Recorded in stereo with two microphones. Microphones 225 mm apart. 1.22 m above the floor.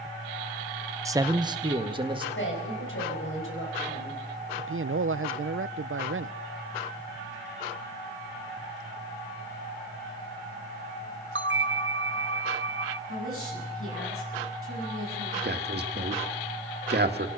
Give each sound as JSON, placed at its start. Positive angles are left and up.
{"t": 1.1, "sound": "a man speaking", "side_deg": -15, "distance_m": 0.8}
{"t": 2.4, "sound": "a woman speaking", "side_deg": 65, "distance_m": 5.5}
{"t": 4.6, "sound": "a man speaking", "side_deg": -65, "distance_m": 0.5}
{"t": 11.3, "sound": "a bell", "side_deg": -55, "distance_m": 0.7}
{"t": 13.1, "sound": "a woman speaking", "side_deg": 70, "distance_m": 9.5}
{"t": 15.4, "sound": "a man speaking", "side_deg": -50, "distance_m": 1.8}